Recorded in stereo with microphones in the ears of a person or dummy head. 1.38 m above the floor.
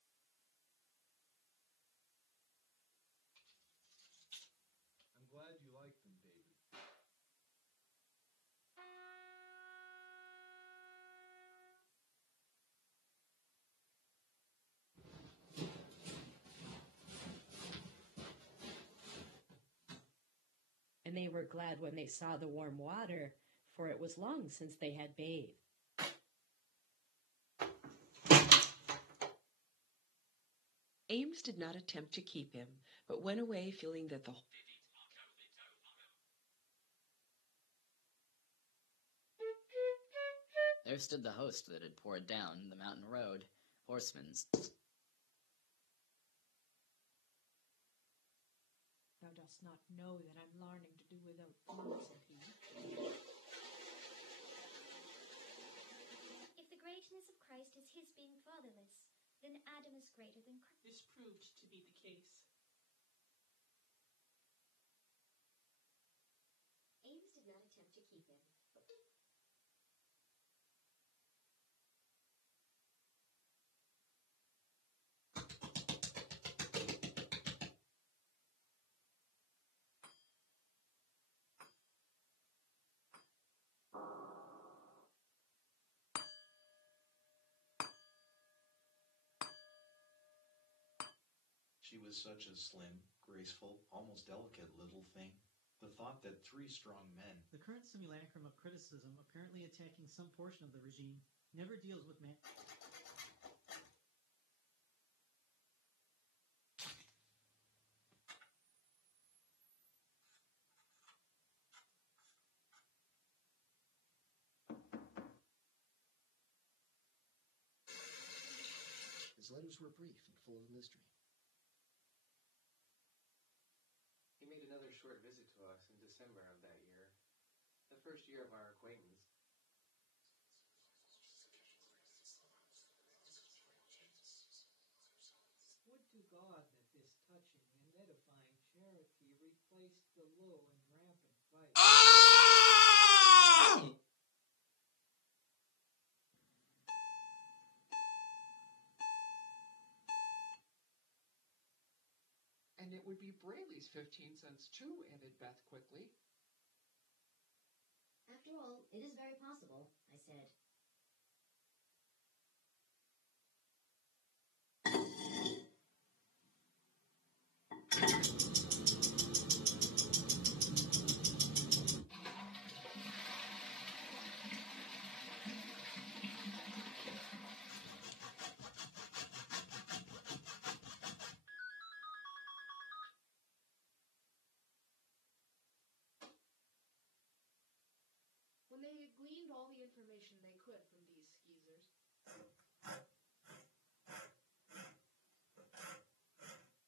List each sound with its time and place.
3.4 s keys jangling: 60° right (ahead or behind), 5.5 m; by 5.0 s 45° right (ahead or behind), 5 m
5.1 s a man speaking: 15° right (ahead or behind), 1.6 m
6.7 s a gunshot: 45° right (ahead or behind), 3.5 m
8.8 s a trumpet: 30° right (ahead or behind), 4 m
14.9 s running footsteps: 55° right (ahead or behind), 3 m; by 19.4 s 30° right (ahead or behind), 4 m
19.5 s a drawer: 75° right (ahead or behind), 3 m
21.1 s a woman speaking: 35° right (ahead or behind), 0.6 m
26.0 s a clap: 20° right (ahead or behind), 0.7 m
27.6 s a door slam: 50° right (ahead or behind), 0.7 m
31.1 s a woman speaking: centre (ahead or behind), 0.5 m
34.5 s whispering: 45° right (ahead or behind), 1.5 m
39.4 s a flute: 5° right (ahead or behind), 0.6 m
40.9 s a man speaking: 70° left (ahead or behind), 0.5 m
44.5 s writing: 75° left (ahead or behind), 0.5 m
49.2 s a woman speaking: 55° left (ahead or behind), 0.5 m
51.7 s a toilet flushing: 30° right (ahead or behind), 1.5 m
56.6 s a woman speaking: 5° right (ahead or behind), 1.3 m
60.8 s a woman speaking: 30° right (ahead or behind), 4 m
67.0 s a woman speaking: 70° right (ahead or behind), 3 m
68.9 s a cowbell: 60° left (ahead or behind), 1.8 m
75.4 s a clap: 55° right (ahead or behind), 3.5 m
76.8 s a drawer: 35° right (ahead or behind), 6 m
80.0 s a chime: 60° right (ahead or behind), 5 m
83.9 s an explosion: 75° right (ahead or behind), 2 m
86.2 s a chime: 85° left, 0.8 m
91.8 s a man speaking: 5° right (ahead or behind), 2.5 m
97.5 s a man speaking: 70° right (ahead or behind), 0.7 m
102.4 s a zipper: 60° left (ahead or behind), 1.9 m
106.8 s tearing paper: 10° right (ahead or behind), 0.9 m
108.3 s a camera shutter: 65° right (ahead or behind), 6 m
114.7 s knocking: 50° left (ahead or behind), 0.5 m
117.9 s a running tap: 50° left (ahead or behind), 2 m
119.4 s a man speaking: 60° right (ahead or behind), 1.1 m
124.4 s a man speaking: 15° right (ahead or behind), 2.5 m
130.2 s whispering: 60° right (ahead or behind), 4.5 m
135.8 s a man speaking: 45° right (ahead or behind), 3.5 m
141.8 s a scream: 55° left (ahead or behind), 0.8 m
146.3 s a bell: 60° left (ahead or behind), 0.7 m
152.8 s a woman speaking: 15° right (ahead or behind), 1.4 m
158.3 s a woman speaking: 55° right (ahead or behind), 3.5 m
164.8 s dishes clattering: 40° left (ahead or behind), 1.0 m
167.9 s ticking: 65° right (ahead or behind), 5 m
172.1 s a toilet flushing: 10° left (ahead or behind), 0.6 m
177.7 s sawing: 65° left (ahead or behind), 0.7 m
181.5 s a ringtone: 15° right (ahead or behind), 2.5 m
186.2 s tapping: 70° right (ahead or behind), 4.5 m
188.7 s a woman speaking: 85° right, 2.5 m
192.3 s sawing: 70° right (ahead or behind), 2.5 m